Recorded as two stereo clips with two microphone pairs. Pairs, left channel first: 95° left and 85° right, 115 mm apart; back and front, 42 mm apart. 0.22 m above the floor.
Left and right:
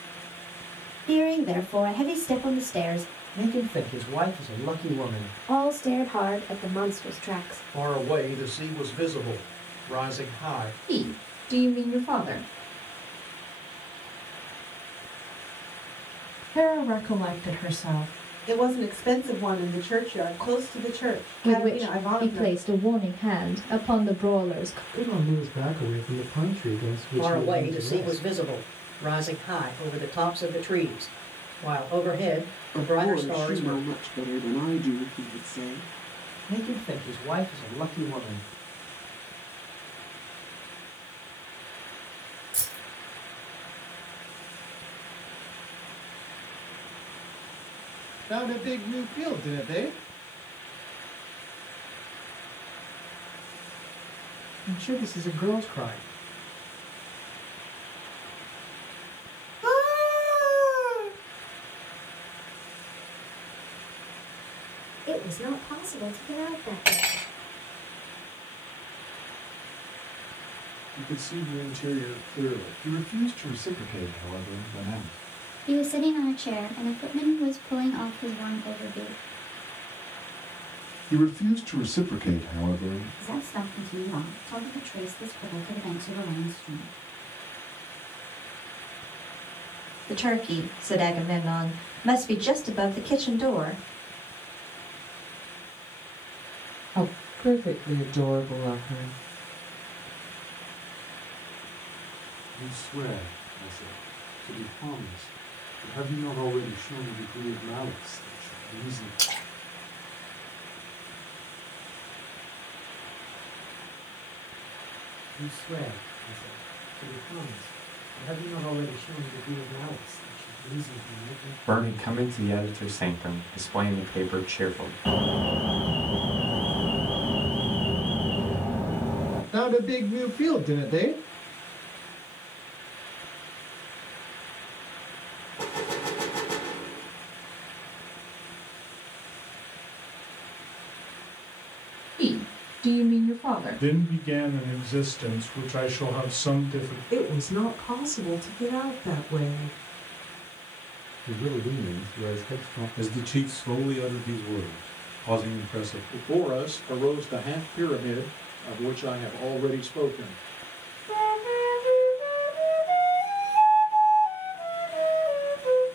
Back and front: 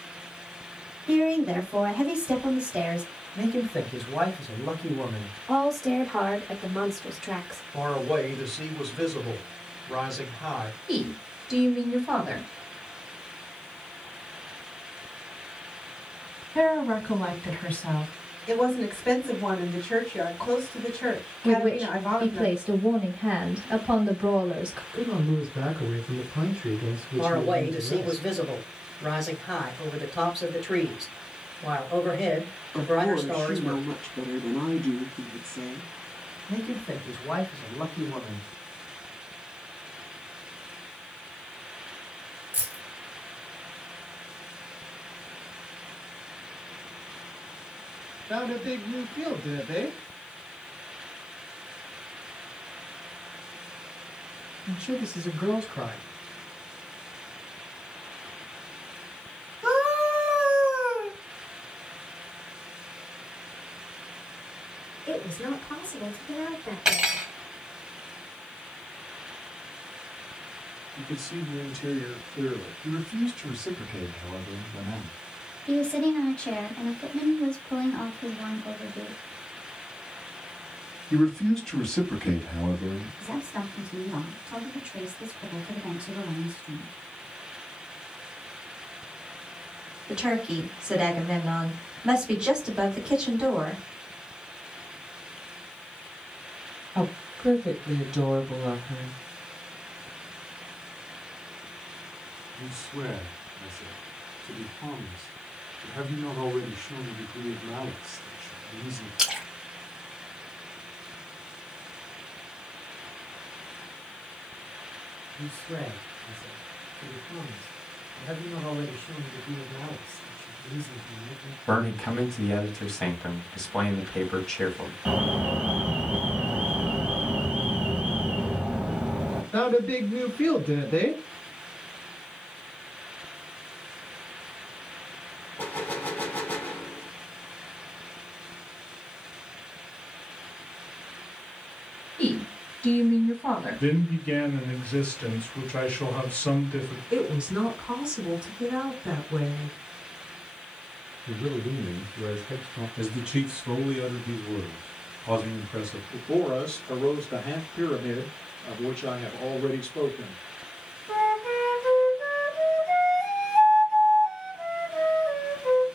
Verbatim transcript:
Hearing, therefore, a heavy step on the stairs, make him think his wife is a lucky woman. All stared hard at the monstrous tracks. Far away, the sea was visible, rising high. He? Do you mean your father? Clara recollected herself. It was an expensive one in the churchyard, close to the church. With Katerina which Ivanovna. He placed a warning hand upon the brawlers. Could not move his back away from the pine tree against which Far away, the sea was visible, rising high over the tops of the trees, while overhead, the brighter stars were much better than I do, he would say. Make him think his wife is a lucky woman. Found a big new field, didn't they? I'm sure this is a girl's cry. It was not possible to get out that way. You could see the interior clearly. He refused to reciprocate, however, when asked. He was sitting on a chair, and a footman was pulling off his worn overboot. He refused to reciprocate, however. Zeb stopped continuing on, told him to trace this cripple to the banks of the running stream. The turkey, said Agamemnon, must be just above the kitchen door. How perfectly adorable of her. You swear, I said, to be harmless. But have you not already shown a degree of malice that should be easy? You swear, I said, to be harmless. But have you not already shown a degree of malice that should be easy to make? Byrne had come into the editor's sanctum, displaying the paper cheerfully. Found a big new field, didn't they? Do you mean your father? Then began an existence which I shall have some difficulty. It was not possible to get out that way. He really leaning where his head stopped as the chief slowly uttered these words, pausing impressively. Before us arose the half pyramid of which I have already spoken.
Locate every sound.
1.1 s a woman speaking: 15° right, 1.3 m
3.4 s a man speaking: 70° right, 1.0 m
5.5 s a woman speaking: 95° left, 1.0 m
7.7 s a man speaking: 90° right, 0.9 m
10.9 s a woman speaking: 75° right, 1.0 m
16.6 s a woman speaking: 145° left, 2.0 m
18.5 s a woman speaking: 125° left, 1.5 m
21.4 s a woman speaking: 35° right, 1.4 m
24.9 s a man speaking: 35° right, 1.1 m
27.2 s a man speaking: 65° right, 1.0 m
32.7 s a woman speaking: 115° left, 1.5 m
36.5 s a man speaking: 175° left, 1.8 m
42.5 s keys jangling: 35° right, 0.9 m
48.3 s a woman speaking: 5° right, 1.1 m
54.7 s a man speaking: 40° left, 1.1 m
59.6 s a scream: 10° left, 1.2 m
65.1 s a woman speaking: 155° left, 1.8 m
66.8 s cutlery clinking: 45° right, 0.8 m
71.0 s a man speaking: 90° left, 1.5 m
72.8 s a man speaking: 40° right, 1.0 m
75.7 s a woman speaking: 165° left, 1.0 m
81.1 s a man speaking: 120° left, 1.1 m
83.2 s a woman speaking: 40° left, 1.6 m
90.1 s a woman speaking: 15° right, 1.2 m
97.0 s a woman speaking: 70° right, 1.1 m
102.5 s a man speaking: 80° left, 1.5 m
109.2 s a splash: 70° left, 1.0 m
115.3 s a man speaking: 135° left, 1.8 m
121.7 s a man speaking: 115° right, 1.1 m
125.0 s an alarm: 25° left, 1.0 m
129.5 s a woman speaking: 175° right, 1.8 m
135.6 s a gunshot: 160° left, 1.4 m
142.2 s a woman speaking: 150° right, 1.4 m
143.8 s a man speaking: 155° left, 2.0 m
147.1 s a woman speaking: 45° left, 1.7 m
151.3 s a man speaking: 45° right, 1.1 m
153.0 s a man speaking: straight ahead, 1.4 m
156.1 s a man speaking: 145° right, 1.4 m
161.1 s a flute: 105° left, 1.1 m